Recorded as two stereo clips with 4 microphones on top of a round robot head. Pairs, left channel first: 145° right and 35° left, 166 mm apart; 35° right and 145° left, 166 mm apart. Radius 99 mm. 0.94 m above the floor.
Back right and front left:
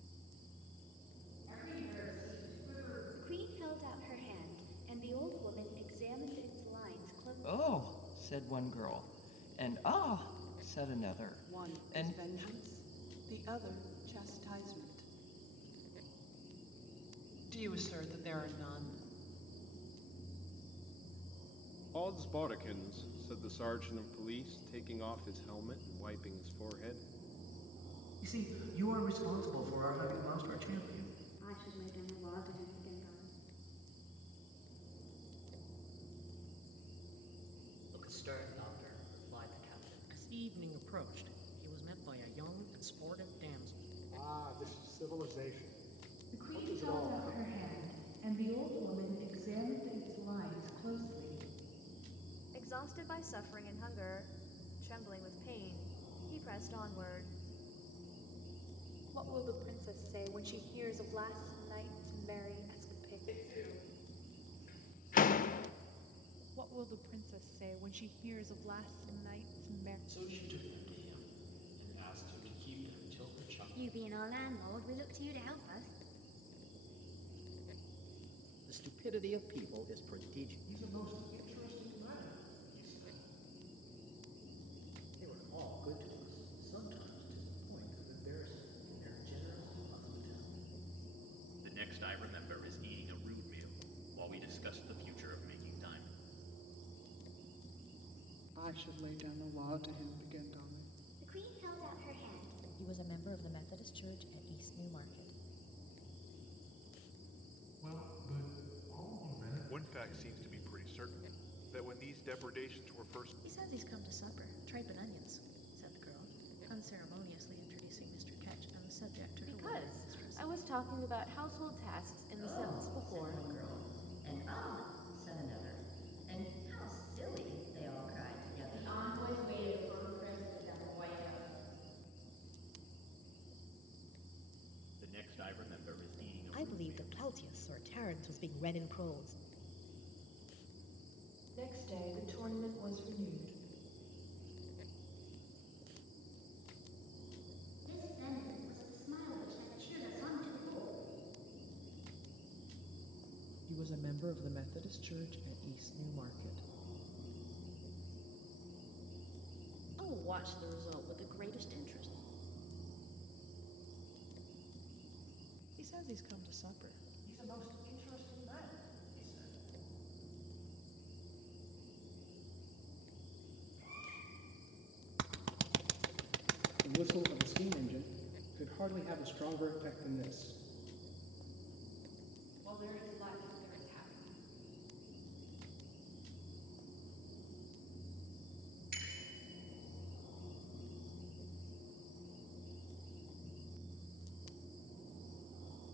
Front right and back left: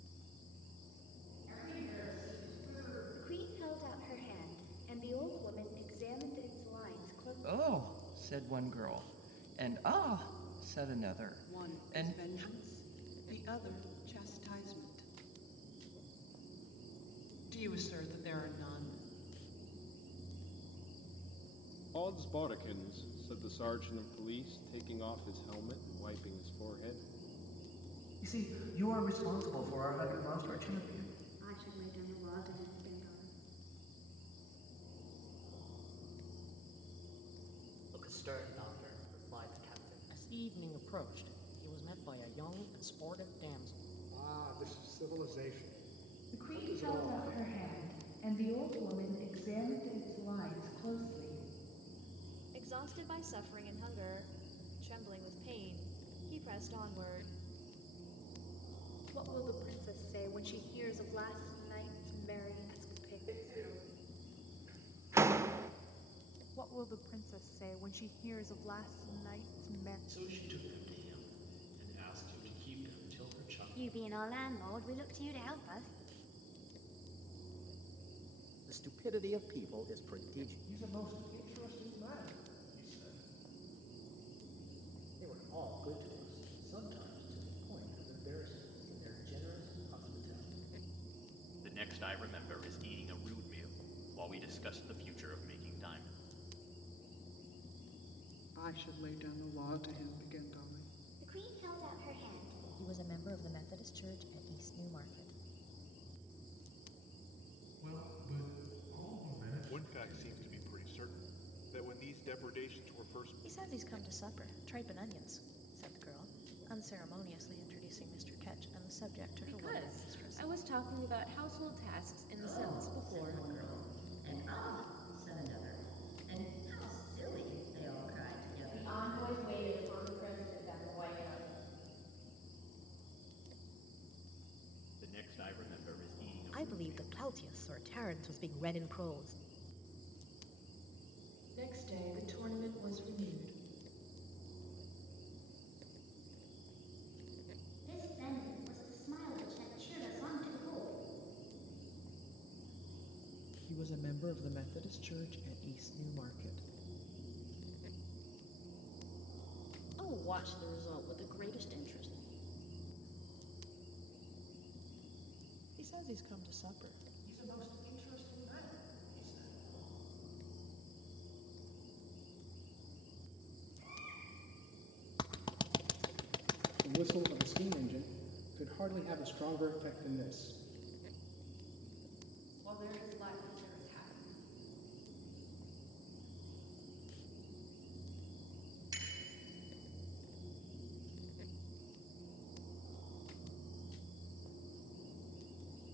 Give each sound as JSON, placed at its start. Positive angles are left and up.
{"t": 1.5, "sound": "a woman speaking", "azimuth_deg": 100, "distance_m": 9.5}
{"t": 3.1, "sound": "a woman speaking", "azimuth_deg": -5, "distance_m": 3.0}
{"t": 7.4, "sound": "a woman speaking", "azimuth_deg": 170, "distance_m": 0.8}
{"t": 11.5, "sound": "a woman speaking", "azimuth_deg": -30, "distance_m": 2.0}
{"t": 17.5, "sound": "a woman speaking", "azimuth_deg": -55, "distance_m": 1.8}
{"t": 21.9, "sound": "a man speaking", "azimuth_deg": -60, "distance_m": 0.6}
{"t": 28.2, "sound": "a man speaking", "azimuth_deg": 35, "distance_m": 6.0}
{"t": 31.4, "sound": "a woman speaking", "azimuth_deg": 140, "distance_m": 2.5}
{"t": 37.9, "sound": "a man speaking", "azimuth_deg": 65, "distance_m": 4.0}
{"t": 40.1, "sound": "a man speaking", "azimuth_deg": 30, "distance_m": 1.2}
{"t": 44.1, "sound": "a man speaking", "azimuth_deg": 110, "distance_m": 2.5}
{"t": 46.3, "sound": "a woman speaking", "azimuth_deg": 30, "distance_m": 5.5}
{"t": 52.5, "sound": "a woman speaking", "azimuth_deg": 150, "distance_m": 1.0}
{"t": 59.1, "sound": "a woman speaking", "azimuth_deg": -30, "distance_m": 2.5}
{"t": 63.3, "sound": "a door slam", "azimuth_deg": -145, "distance_m": 0.5}
{"t": 66.6, "sound": "a woman speaking", "azimuth_deg": 30, "distance_m": 0.9}
{"t": 70.1, "sound": "a man speaking", "azimuth_deg": 95, "distance_m": 5.5}
{"t": 73.8, "sound": "a woman speaking", "azimuth_deg": 45, "distance_m": 1.5}
{"t": 78.7, "sound": "a man speaking", "azimuth_deg": 70, "distance_m": 1.0}
{"t": 80.7, "sound": "a man speaking", "azimuth_deg": 35, "distance_m": 4.0}
{"t": 85.2, "sound": "a man speaking", "azimuth_deg": 75, "distance_m": 2.5}
{"t": 91.6, "sound": "a man speaking", "azimuth_deg": 55, "distance_m": 2.0}
{"t": 98.5, "sound": "a woman speaking", "azimuth_deg": -20, "distance_m": 1.7}
{"t": 101.2, "sound": "a woman speaking", "azimuth_deg": 85, "distance_m": 3.5}
{"t": 102.8, "sound": "a woman speaking", "azimuth_deg": -95, "distance_m": 1.0}
{"t": 107.8, "sound": "a man speaking", "azimuth_deg": 125, "distance_m": 3.5}
{"t": 109.7, "sound": "a man speaking", "azimuth_deg": -55, "distance_m": 1.0}
{"t": 113.4, "sound": "a woman speaking", "azimuth_deg": 50, "distance_m": 1.3}
{"t": 119.4, "sound": "a woman speaking", "azimuth_deg": 115, "distance_m": 1.4}
{"t": 122.4, "sound": "a woman speaking", "azimuth_deg": 125, "distance_m": 6.5}
{"t": 128.7, "sound": "a woman speaking", "azimuth_deg": 30, "distance_m": 7.5}
{"t": 135.0, "sound": "a man speaking", "azimuth_deg": -5, "distance_m": 1.1}
{"t": 136.5, "sound": "a woman speaking", "azimuth_deg": -120, "distance_m": 0.7}
{"t": 141.6, "sound": "a woman speaking", "azimuth_deg": 115, "distance_m": 4.5}
{"t": 147.9, "sound": "a woman speaking", "azimuth_deg": 50, "distance_m": 9.0}
{"t": 153.7, "sound": "a woman speaking", "azimuth_deg": -10, "distance_m": 0.8}
{"t": 160.0, "sound": "a woman speaking", "azimuth_deg": 5, "distance_m": 1.9}
{"t": 165.8, "sound": "a woman speaking", "azimuth_deg": 85, "distance_m": 0.9}
{"t": 167.2, "sound": "a man speaking", "azimuth_deg": 120, "distance_m": 7.5}
{"t": 173.8, "sound": "a baby crying", "azimuth_deg": 85, "distance_m": 9.0}
{"t": 175.2, "sound": "a clap", "azimuth_deg": 25, "distance_m": 0.5}
{"t": 176.8, "sound": "a man speaking", "azimuth_deg": 85, "distance_m": 1.8}
{"t": 182.6, "sound": "a woman speaking", "azimuth_deg": 90, "distance_m": 6.5}
{"t": 188.9, "sound": "a bicycle bell", "azimuth_deg": 75, "distance_m": 6.5}